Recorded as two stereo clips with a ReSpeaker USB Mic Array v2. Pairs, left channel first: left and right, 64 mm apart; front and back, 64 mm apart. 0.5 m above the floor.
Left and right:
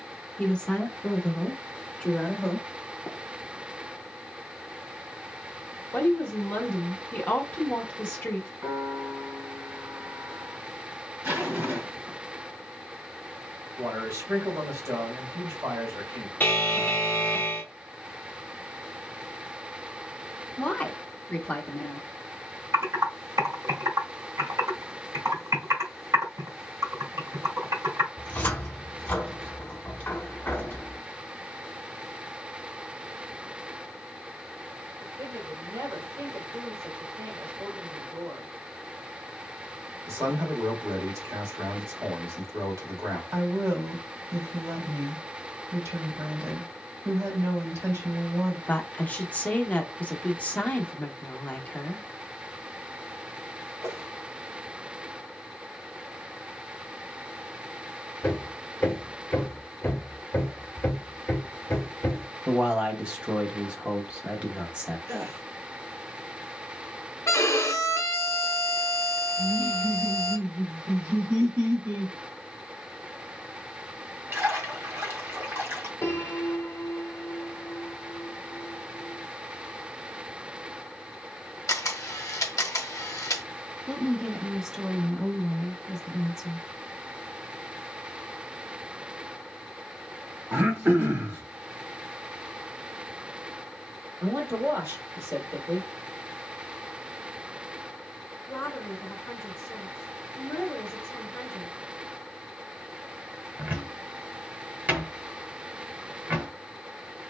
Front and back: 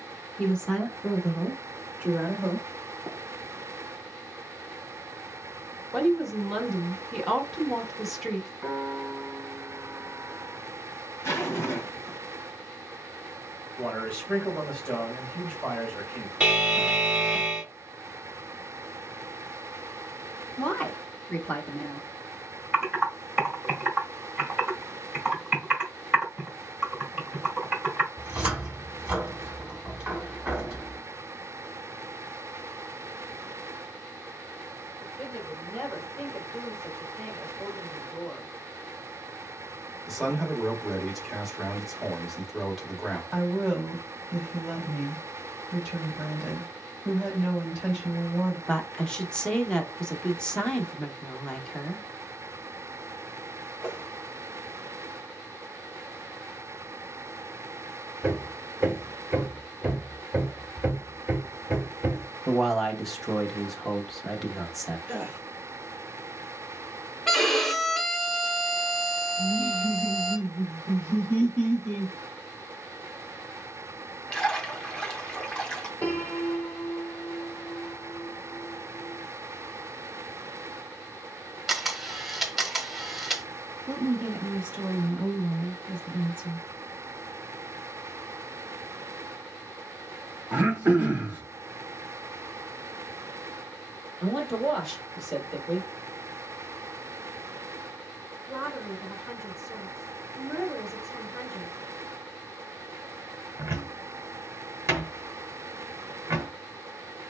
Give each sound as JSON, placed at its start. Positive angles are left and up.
{"t": 0.4, "sound": "a woman speaking", "azimuth_deg": 45, "distance_m": 1.0}
{"t": 3.1, "sound": "tapping", "azimuth_deg": 125, "distance_m": 0.6}
{"t": 5.9, "sound": "a woman speaking", "azimuth_deg": 95, "distance_m": 0.9}
{"t": 8.6, "sound": "a piano", "azimuth_deg": -110, "distance_m": 1.9}
{"t": 11.2, "sound": "a zipper", "azimuth_deg": -35, "distance_m": 1.0}
{"t": 13.8, "sound": "a man speaking", "azimuth_deg": -65, "distance_m": 1.7}
{"t": 16.4, "sound": "a buzzer", "azimuth_deg": 120, "distance_m": 0.9}
{"t": 20.6, "sound": "a woman speaking", "azimuth_deg": 40, "distance_m": 0.8}
{"t": 22.7, "sound": "typing on a keyboard", "azimuth_deg": -100, "distance_m": 1.7}
{"t": 28.2, "sound": "a cupboard door", "azimuth_deg": 125, "distance_m": 1.4}
{"t": 35.0, "sound": "a woman speaking", "azimuth_deg": -80, "distance_m": 1.8}
{"t": 40.0, "sound": "a man speaking", "azimuth_deg": -90, "distance_m": 1.4}
{"t": 43.3, "sound": "a woman speaking", "azimuth_deg": -100, "distance_m": 2.0}
{"t": 48.7, "sound": "a woman speaking", "azimuth_deg": 60, "distance_m": 0.7}
{"t": 53.8, "sound": "a whoosh", "azimuth_deg": -120, "distance_m": 1.0}
{"t": 58.2, "sound": "hammering", "azimuth_deg": 140, "distance_m": 1.1}
{"t": 62.5, "sound": "a man speaking", "azimuth_deg": -80, "distance_m": 0.8}
{"t": 65.1, "sound": "a gasp", "azimuth_deg": -125, "distance_m": 0.8}
{"t": 67.3, "sound": "a violin", "azimuth_deg": 85, "distance_m": 0.6}
{"t": 69.4, "sound": "laughter", "azimuth_deg": -115, "distance_m": 1.5}
{"t": 74.3, "sound": "a splash", "azimuth_deg": -65, "distance_m": 0.8}
{"t": 76.0, "sound": "a piano", "azimuth_deg": 60, "distance_m": 0.6}
{"t": 81.7, "sound": "a camera shutter", "azimuth_deg": 95, "distance_m": 0.8}
{"t": 83.9, "sound": "a woman speaking", "azimuth_deg": -165, "distance_m": 0.7}
{"t": 90.5, "sound": "throat clearing", "azimuth_deg": -135, "distance_m": 0.8}
{"t": 94.2, "sound": "a man speaking", "azimuth_deg": -85, "distance_m": 1.7}
{"t": 98.5, "sound": "a woman speaking", "azimuth_deg": 105, "distance_m": 1.0}
{"t": 103.6, "sound": "a cupboard door", "azimuth_deg": -145, "distance_m": 1.0}